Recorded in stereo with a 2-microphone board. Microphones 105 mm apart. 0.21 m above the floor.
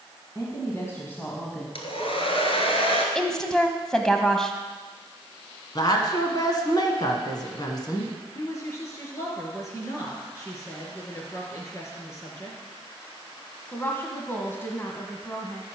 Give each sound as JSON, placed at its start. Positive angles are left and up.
{"t": 0.3, "sound": "a woman speaking", "side_deg": 35, "distance_m": 2.0}
{"t": 1.8, "sound": "a hair dryer", "side_deg": 65, "distance_m": 1.8}
{"t": 3.1, "sound": "a woman speaking", "side_deg": 5, "distance_m": 1.0}
{"t": 5.8, "sound": "a woman speaking", "side_deg": 40, "distance_m": 1.8}
{"t": 8.3, "sound": "a woman speaking", "side_deg": 30, "distance_m": 3.0}
{"t": 13.7, "sound": "a woman speaking", "side_deg": 20, "distance_m": 1.2}